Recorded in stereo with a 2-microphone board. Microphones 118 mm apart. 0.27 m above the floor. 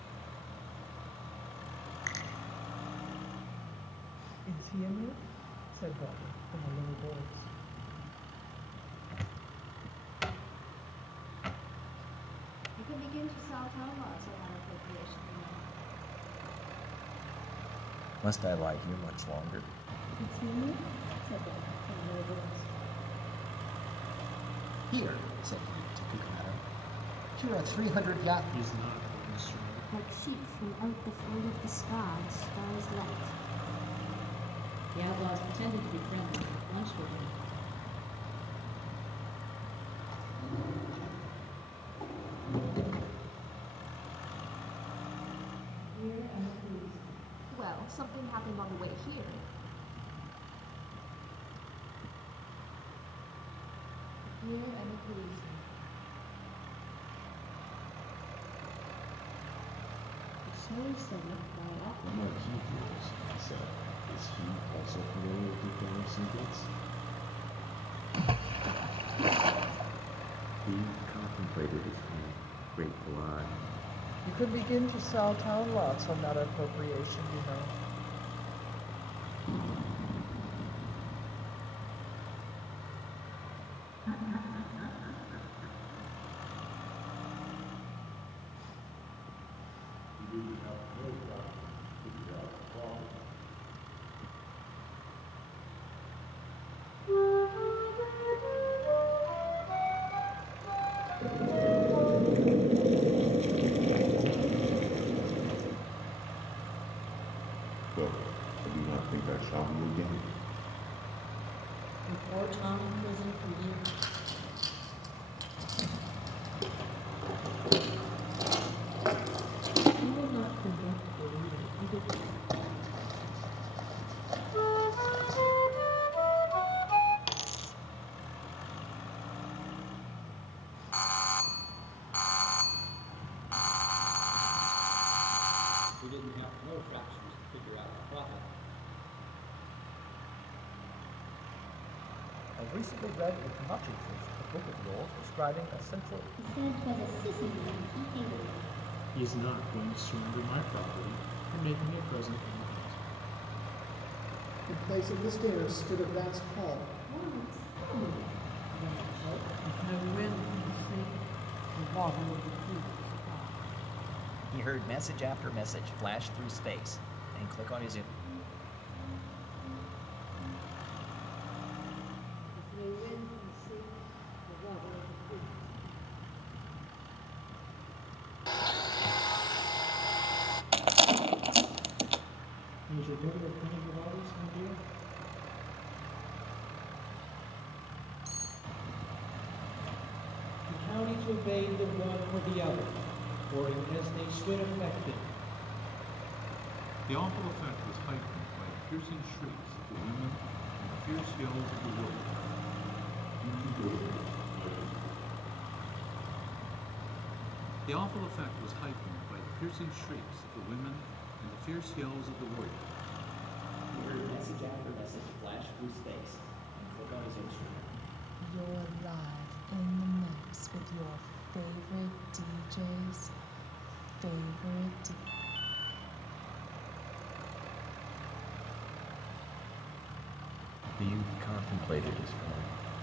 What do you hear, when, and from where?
2.1 s a finger snap: 30° left (ahead or behind), 3.5 m
4.5 s a woman speaking: 15° left (ahead or behind), 1.3 m
9.1 s a cupboard door: centre (ahead or behind), 0.9 m
12.8 s a woman speaking: 10° left (ahead or behind), 2.5 m
18.2 s a man speaking: 30° left (ahead or behind), 1.2 m
20.2 s a woman speaking: 50° left (ahead or behind), 5.5 m
24.9 s a man speaking: 40° right (ahead or behind), 1.7 m
28.5 s a man speaking: 60° right (ahead or behind), 3 m
29.9 s a woman speaking: 25° left (ahead or behind), 2 m
35.0 s a woman speaking: 70° right (ahead or behind), 4 m
36.3 s snoring: 70° left (ahead or behind), 5 m
40.1 s a drawer: 30° left (ahead or behind), 7.5 m
45.8 s a woman speaking: 80° right, 9 m
47.5 s a woman speaking: 35° right (ahead or behind), 2.5 m
54.2 s a woman speaking: 40° right (ahead or behind), 5.5 m
60.5 s a woman speaking: 65° left (ahead or behind), 5 m
62.0 s a man speaking: 75° left (ahead or behind), 3 m
68.1 s a splash: 50° right (ahead or behind), 0.8 m
70.7 s a man speaking: 25° right (ahead or behind), 2.5 m
74.2 s a woman speaking: 25° left (ahead or behind), 1.1 m
79.5 s an explosion: 40° left (ahead or behind), 1.3 m
84.1 s laughter: 5° left (ahead or behind), 4 m
90.2 s a man speaking: 25° right (ahead or behind), 8.5 m
97.1 s a flute: 35° left (ahead or behind), 4.5 m
101.2 s boiling: 75° right (ahead or behind), 2 m
108.0 s a man speaking: 30° right (ahead or behind), 5 m
112.1 s a woman speaking: 50° right (ahead or behind), 6 m
113.8 s a squeak: 35° right (ahead or behind), 3 m
120.0 s a woman speaking: 45° left (ahead or behind), 4 m
122.1 s crumpling: 30° right (ahead or behind), 6 m
124.5 s a flute: 50° left (ahead or behind), 1.0 m
127.3 s a dropped coin: 60° left (ahead or behind), 0.9 m
130.9 s a doorbell: 15° left (ahead or behind), 1.6 m
136.0 s a man speaking: 70° right (ahead or behind), 4 m
142.6 s a man speaking: 25° right (ahead or behind), 1.2 m
146.4 s a woman speaking: 45° right (ahead or behind), 8 m
149.2 s a man speaking: 60° left (ahead or behind), 2.5 m
154.7 s a woman speaking: 35° left (ahead or behind), 5 m
157.1 s a woman speaking: 75° right (ahead or behind), 6.5 m
159.6 s a man speaking: 15° left (ahead or behind), 2.5 m
164.5 s a man speaking: centre (ahead or behind), 1.0 m
168.1 s a whoosh: 35° right (ahead or behind), 1.9 m
172.6 s a man speaking: 75° left (ahead or behind), 5.5 m
178.5 s a blender: 40° left (ahead or behind), 0.8 m
180.7 s a rattle: 55° right (ahead or behind), 0.5 m
182.9 s a man speaking: 75° right (ahead or behind), 3 m
188.3 s cutlery clinking: 65° right (ahead or behind), 3 m
190.7 s a man speaking: 10° left (ahead or behind), 8 m
197.1 s a man speaking: 10° left (ahead or behind), 2.5 m
203.4 s a man speaking: 80° right, 9 m
207.9 s a man speaking: 5° right (ahead or behind), 2 m
213.9 s a man speaking: 80° right, 8.5 m
218.4 s a woman speaking: 35° right (ahead or behind), 1.1 m
225.3 s an alarm: 55° right (ahead or behind), 3 m
231.0 s a man speaking: 10° left (ahead or behind), 1.3 m